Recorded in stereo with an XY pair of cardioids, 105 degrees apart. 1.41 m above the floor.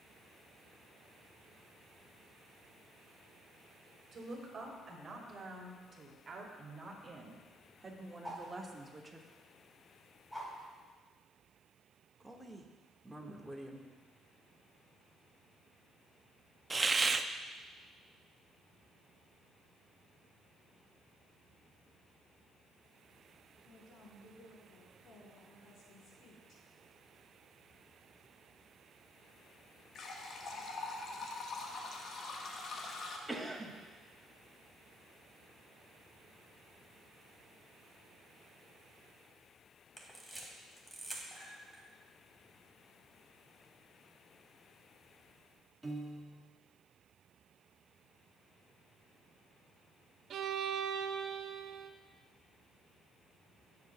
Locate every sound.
4.1 s a woman speaking: 35° right, 3.5 m; by 9.2 s 15° right, 1.3 m
8.2 s a whoosh: 10° left, 4 m
12.2 s a woman speaking: 5° right, 1.7 m
16.7 s a hiss: 25° right, 0.5 m
23.7 s a woman speaking: 65° left, 4 m
29.9 s a running tap: 60° left, 1.4 m
33.3 s a cough: 5° right, 2.5 m
40.0 s a camera shutter: 5° left, 2.5 m
41.3 s a clink: 10° left, 5 m
45.8 s a piano: 10° right, 2 m
50.3 s a violin: 60° right, 0.7 m